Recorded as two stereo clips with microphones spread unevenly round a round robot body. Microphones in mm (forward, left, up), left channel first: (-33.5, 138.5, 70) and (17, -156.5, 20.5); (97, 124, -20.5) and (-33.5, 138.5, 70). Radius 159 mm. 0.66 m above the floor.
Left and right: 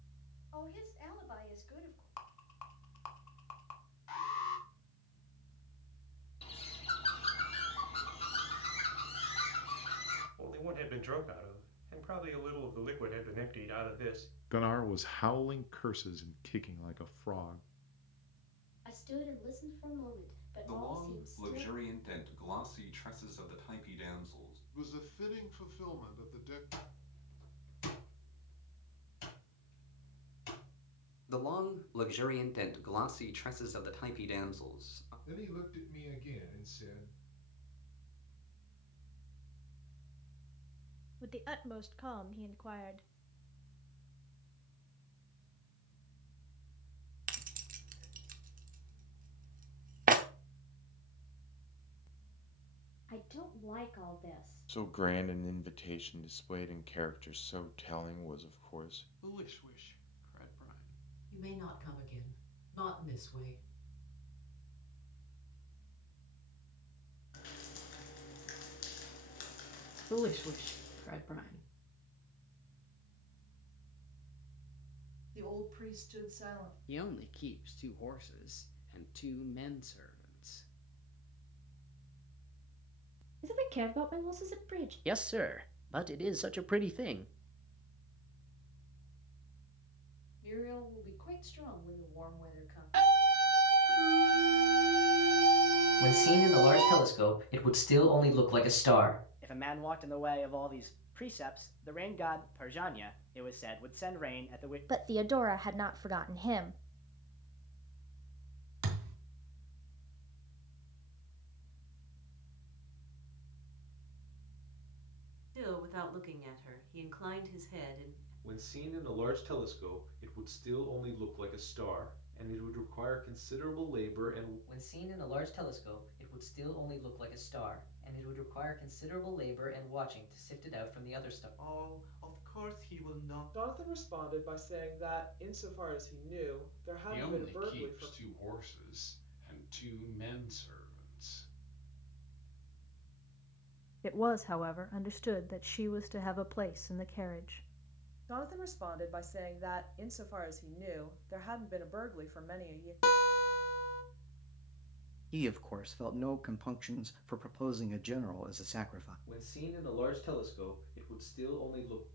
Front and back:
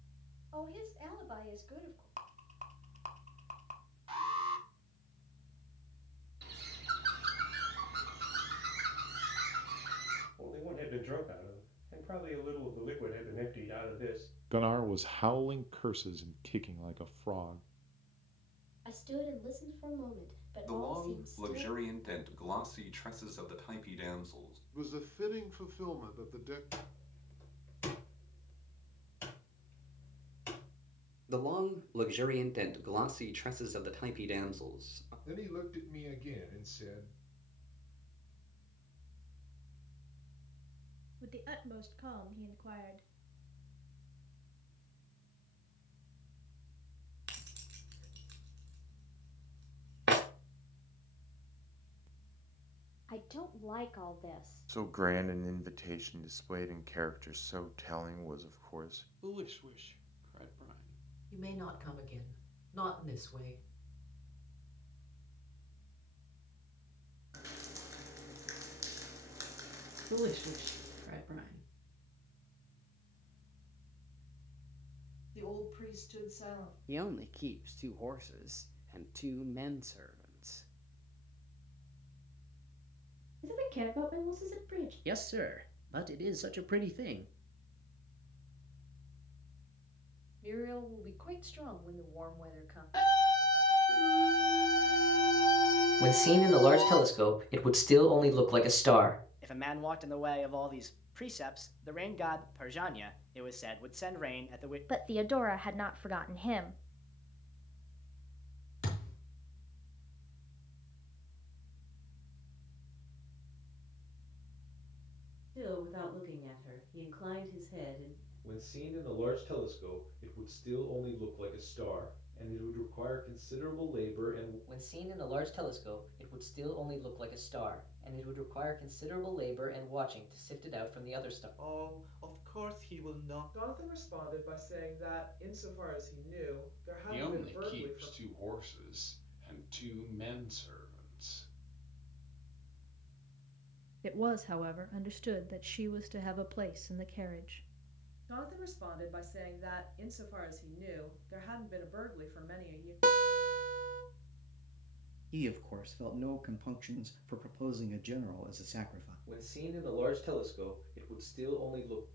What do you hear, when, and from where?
0.5 s a woman speaking: 115° left, 4.5 m
2.2 s a rattle: 120° left, 1.8 m
4.1 s an alarm: 110° left, 3.5 m
6.4 s a bird: 175° left, 1.4 m
10.4 s a man speaking: 110° right, 2.5 m
14.5 s a man speaking: 90° left, 0.5 m
18.9 s a woman speaking: 120° left, 5 m
20.6 s a man speaking: 75° left, 5.5 m
24.7 s a man speaking: 80° left, 2.5 m
26.7 s an alarm clock: 70° left, 5.5 m
31.3 s a man speaking: 130° left, 1.9 m
35.2 s a man speaking: 65° left, 5 m
41.2 s a woman speaking: 150° right, 0.8 m
47.3 s keys jangling: 140° right, 1.0 m
53.1 s a woman speaking: 30° left, 1.3 m
54.7 s a man speaking: 35° left, 0.7 m
59.2 s a woman speaking: 105° left, 1.8 m
61.3 s a woman speaking: 75° left, 6 m
67.3 s dripping: 115° left, 2.5 m
70.1 s a woman speaking: 175° right, 1.8 m
75.3 s a woman speaking: 20° right, 4 m
76.9 s a man speaking: 60° left, 0.6 m
83.4 s a woman speaking: 115° right, 1.0 m
85.0 s a man speaking: 150° right, 0.7 m
90.4 s a woman speaking: 85° left, 4 m
92.9 s a scream: 60° right, 1.6 m
96.0 s a man speaking: 80° left, 5 m
99.4 s a man speaking: 5° left, 1.3 m
104.9 s a woman speaking: 35° right, 0.7 m
108.8 s a thud: 55° right, 3.5 m
115.5 s a woman speaking: 105° right, 2.5 m
118.4 s a man speaking: 115° right, 3 m
124.7 s a man speaking: 115° left, 4 m
131.6 s a man speaking: 120° left, 2.5 m
133.5 s a woman speaking: 150° right, 2 m
137.1 s a man speaking: 115° left, 4.5 m
144.0 s a woman speaking: 165° right, 0.6 m
148.3 s a woman speaking: 150° right, 1.3 m
153.0 s a guitar: 140° left, 1.2 m
155.3 s a man speaking: 140° right, 0.7 m
159.3 s a man speaking: 145° left, 2.5 m